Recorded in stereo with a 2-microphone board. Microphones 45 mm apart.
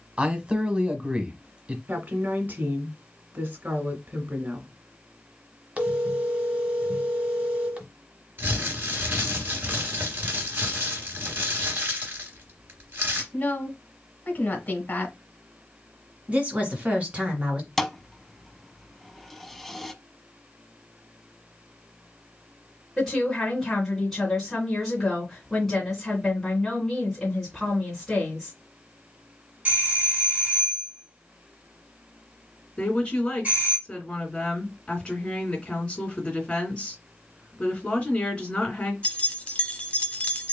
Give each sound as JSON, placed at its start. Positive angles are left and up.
{"t": 0.2, "sound": "a man speaking", "side_deg": -25, "distance_m": 1.2}
{"t": 1.9, "sound": "a woman speaking", "side_deg": -50, "distance_m": 1.7}
{"t": 5.8, "sound": "a phone ringing", "side_deg": -30, "distance_m": 1.2}
{"t": 8.4, "sound": "crumpling", "side_deg": -50, "distance_m": 2.0}
{"t": 13.3, "sound": "a woman speaking", "side_deg": 40, "distance_m": 1.4}
{"t": 16.3, "sound": "a woman speaking", "side_deg": -30, "distance_m": 1.7}
{"t": 17.8, "sound": "a thud", "side_deg": 5, "distance_m": 0.5}
{"t": 23.0, "sound": "a woman speaking", "side_deg": 5, "distance_m": 1.8}
{"t": 29.6, "sound": "a doorbell", "side_deg": -35, "distance_m": 2.0}
{"t": 32.8, "sound": "a woman speaking", "side_deg": 20, "distance_m": 2.5}
{"t": 39.0, "sound": "keys jangling", "side_deg": 25, "distance_m": 1.0}